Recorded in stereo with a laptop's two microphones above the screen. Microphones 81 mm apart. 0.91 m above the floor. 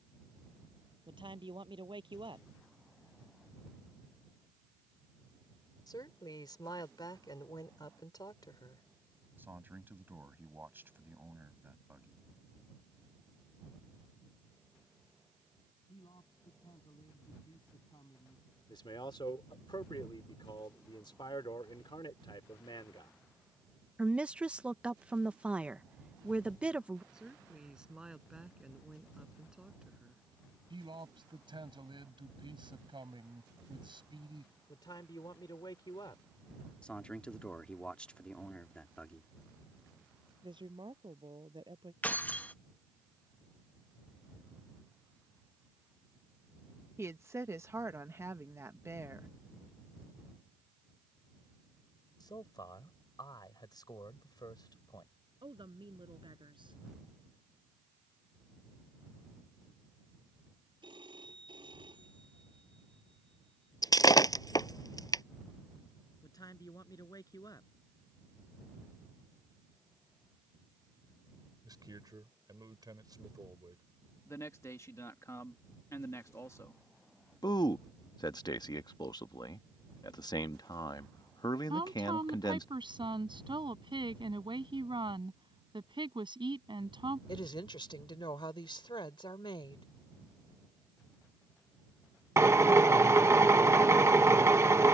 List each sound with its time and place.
1.1 s a man speaking: 85° right
5.9 s a woman speaking: 60° left (ahead or behind)
9.4 s a man speaking: 25° right (ahead or behind)
15.9 s a man speaking: 80° left
18.7 s a man speaking: 80° left
24.0 s a woman speaking: 15° right (ahead or behind)
27.1 s a woman speaking: 10° right (ahead or behind)
30.7 s a man speaking: 85° right
34.7 s a man speaking: 65° left (ahead or behind)
36.8 s a man speaking: 15° left (ahead or behind)
40.4 s a woman speaking: 75° right (ahead or behind)
42.0 s keys jangling: 20° left (ahead or behind)
47.0 s a woman speaking: 35° right (ahead or behind)
52.2 s a man speaking: 60° left (ahead or behind)
55.4 s a woman speaking: 85° right
60.8 s a phone ringing: 80° right
63.8 s breaking glass: 50° left (ahead or behind)
66.2 s a man speaking: 50° left (ahead or behind)
71.6 s a man speaking: 55° right (ahead or behind)
74.2 s a man speaking: 40° left (ahead or behind)
77.4 s a man speaking: 60° left (ahead or behind)
81.7 s a woman speaking: 85° right
87.3 s a woman speaking: 85° left
92.4 s a drill: 35° right (ahead or behind)